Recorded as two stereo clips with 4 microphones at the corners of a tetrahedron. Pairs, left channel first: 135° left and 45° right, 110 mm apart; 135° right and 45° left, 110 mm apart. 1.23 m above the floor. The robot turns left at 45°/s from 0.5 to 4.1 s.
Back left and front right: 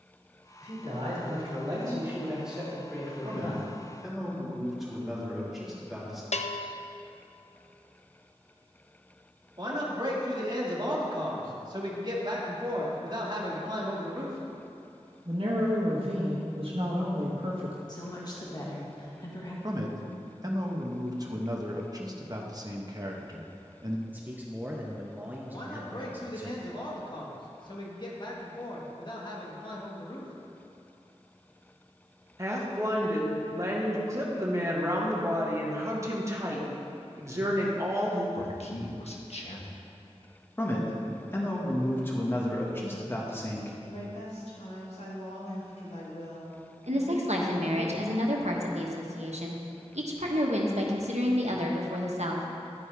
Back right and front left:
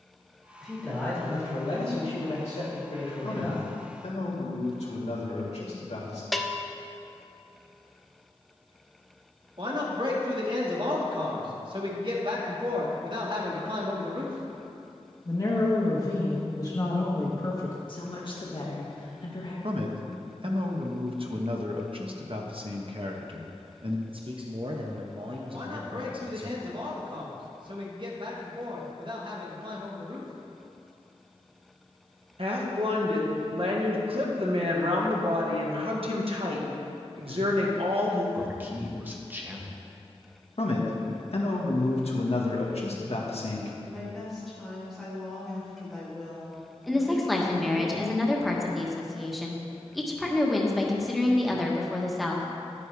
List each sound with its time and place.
0.6 s a man speaking: 45° right, 3.5 m; by 3.6 s straight behind, 3.5 m
3.2 s a man speaking: 95° right, 3 m; by 6.2 s 130° right, 3 m
6.3 s a bell: 135° left, 0.6 m
9.6 s a man speaking: 5° left, 1.9 m
15.2 s a man speaking: 80° right, 1.2 m
17.9 s a woman speaking: 175° right, 1.8 m
19.6 s a man speaking: 10° left, 1.1 m
24.1 s a man speaking: 25° left, 0.9 m
25.5 s a man speaking: 90° left, 1.5 m
32.4 s a woman speaking: 15° left, 1.7 m
38.4 s a man speaking: 120° left, 1.5 m
40.6 s a man speaking: 155° right, 1.6 m
43.8 s a woman speaking: 135° left, 3.5 m
46.9 s a woman speaking: 45° right, 1.3 m